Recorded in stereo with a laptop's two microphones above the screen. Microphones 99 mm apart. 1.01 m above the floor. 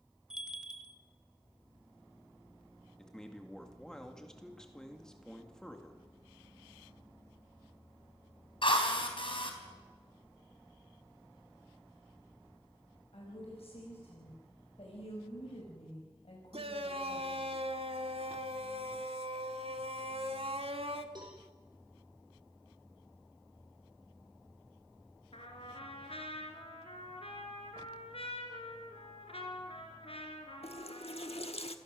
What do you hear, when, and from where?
0.3 s a bell: 5° right (ahead or behind), 1.1 m
3.0 s a man speaking: 5° left (ahead or behind), 2.0 m
8.6 s a drill: 60° left (ahead or behind), 4 m
13.1 s a woman speaking: 80° left, 5 m
16.5 s a shout: 75° right (ahead or behind), 2 m
21.1 s a cowbell: 45° right (ahead or behind), 6 m
25.3 s a trumpet: 75° left (ahead or behind), 3 m
30.6 s a running tap: 85° left, 1.3 m